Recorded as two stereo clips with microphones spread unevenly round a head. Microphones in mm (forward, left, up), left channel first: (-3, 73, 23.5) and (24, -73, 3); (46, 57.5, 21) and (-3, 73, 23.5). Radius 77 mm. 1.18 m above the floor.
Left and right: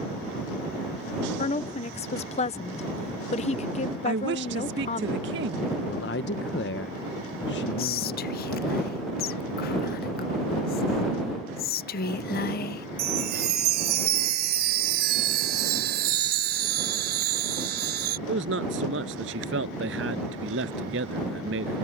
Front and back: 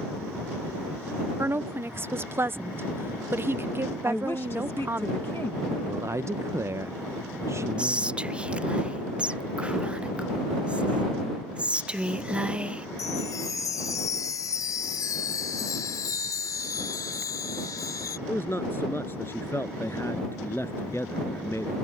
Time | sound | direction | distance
1.4 | a woman speaking | 140° left | ?
4.0 | a woman speaking | 85° right | ?
5.9 | a woman speaking | 125° left | ?
7.8 | whispering | 95° left | ?
13.0 | a chime | 55° right | ?
18.3 | a man speaking | 90° right | ?